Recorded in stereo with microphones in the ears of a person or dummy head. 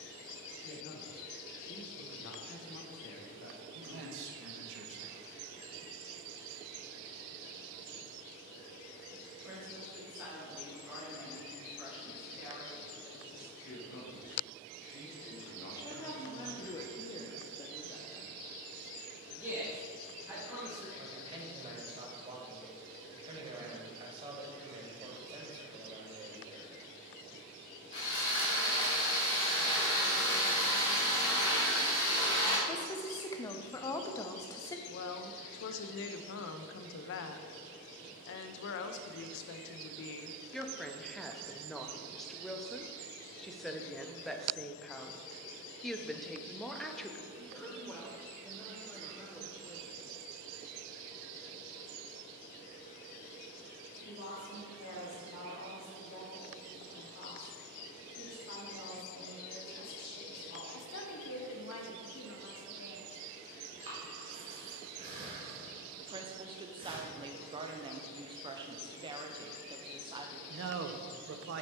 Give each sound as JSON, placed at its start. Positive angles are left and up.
{"t": 0.6, "sound": "a man speaking", "side_deg": 65, "distance_m": 0.8}
{"t": 3.7, "sound": "a man speaking", "side_deg": -65, "distance_m": 1.1}
{"t": 9.3, "sound": "a woman speaking", "side_deg": -5, "distance_m": 1.2}
{"t": 13.6, "sound": "a man speaking", "side_deg": 60, "distance_m": 1.4}
{"t": 15.7, "sound": "a woman speaking", "side_deg": 25, "distance_m": 0.6}
{"t": 19.4, "sound": "a man speaking", "side_deg": -10, "distance_m": 0.8}
{"t": 21.0, "sound": "a man speaking", "side_deg": -30, "distance_m": 1.4}
{"t": 27.9, "sound": "sawing", "side_deg": 30, "distance_m": 0.9}
{"t": 32.7, "sound": "a woman speaking", "side_deg": 20, "distance_m": 0.5}
{"t": 34.9, "sound": "a woman speaking", "side_deg": 70, "distance_m": 0.5}
{"t": 40.5, "sound": "a woman speaking", "side_deg": 5, "distance_m": 0.5}
{"t": 47.3, "sound": "a woman speaking", "side_deg": 5, "distance_m": 0.9}
{"t": 53.9, "sound": "a woman speaking", "side_deg": 70, "distance_m": 2.0}
{"t": 60.7, "sound": "a woman speaking", "side_deg": 85, "distance_m": 0.9}
{"t": 63.8, "sound": "breathing", "side_deg": -30, "distance_m": 1.5}
{"t": 66.0, "sound": "a woman speaking", "side_deg": -25, "distance_m": 0.5}
{"t": 70.5, "sound": "a man speaking", "side_deg": -55, "distance_m": 0.6}